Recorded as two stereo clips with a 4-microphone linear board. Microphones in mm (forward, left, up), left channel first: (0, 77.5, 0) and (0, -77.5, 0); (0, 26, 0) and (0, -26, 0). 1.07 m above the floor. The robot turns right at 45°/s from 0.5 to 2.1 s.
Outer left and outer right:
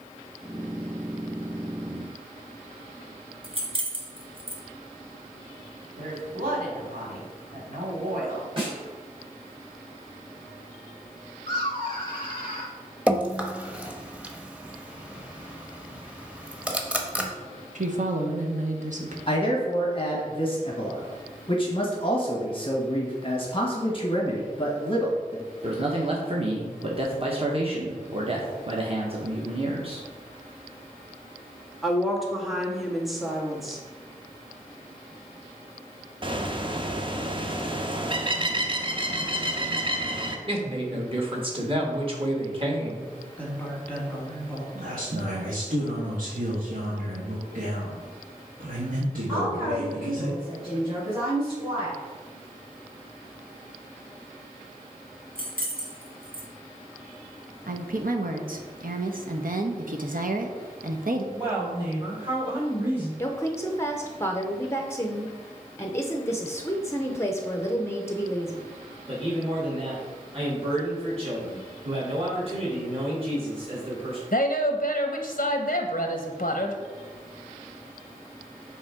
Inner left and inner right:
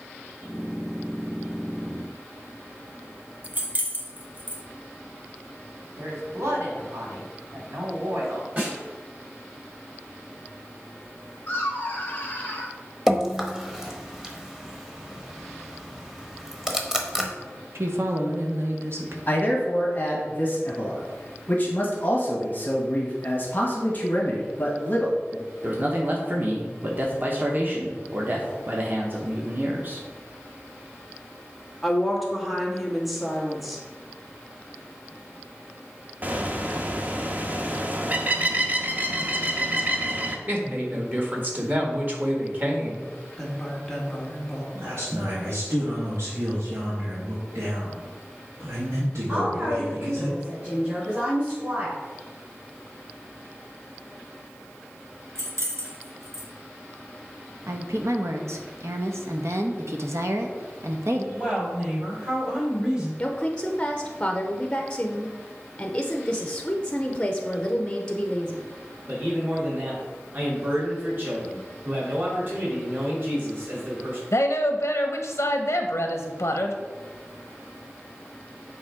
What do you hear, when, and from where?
3.4 s keys jangling: 35° right (ahead or behind), 1.1 m
6.0 s a woman speaking: 80° right, 2.5 m
8.6 s a snare drum: 35° right (ahead or behind), 3 m
11.5 s laughter: 35° left (ahead or behind), 1.3 m
13.1 s dripping: 10° right (ahead or behind), 0.9 m
17.8 s a woman speaking: 60° right (ahead or behind), 1.1 m
19.3 s a man speaking: 35° left (ahead or behind), 1.6 m
25.6 s a man speaking: 40° right (ahead or behind), 1.1 m
31.8 s a woman speaking: centre (ahead or behind), 1.5 m
36.2 s a bird: 35° right (ahead or behind), 0.7 m
40.5 s a woman speaking: 40° right (ahead or behind), 1.5 m
43.4 s a woman speaking: 10° left (ahead or behind), 2.0 m
44.8 s a man speaking: 75° right (ahead or behind), 1.7 m
49.3 s a woman speaking: 35° right (ahead or behind), 3.5 m
55.4 s keys jangling: 80° right, 1.5 m
57.7 s a woman speaking: 70° right (ahead or behind), 0.9 m
61.3 s a woman speaking: 15° right (ahead or behind), 2.5 m
63.2 s a woman speaking: 20° left (ahead or behind), 0.7 m
69.1 s a man speaking: 45° right (ahead or behind), 3 m
74.3 s a woman speaking: 65° left (ahead or behind), 0.7 m